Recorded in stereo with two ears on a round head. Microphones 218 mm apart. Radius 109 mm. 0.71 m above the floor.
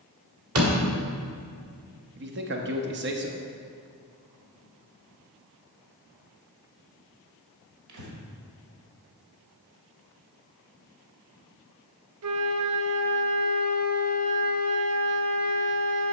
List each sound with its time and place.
0.6 s a door slam: 60° right (ahead or behind), 1.5 m
2.2 s a man speaking: 45° right (ahead or behind), 0.8 m
7.9 s breathing: 85° right, 1.2 m
12.2 s a flute: 65° right (ahead or behind), 0.7 m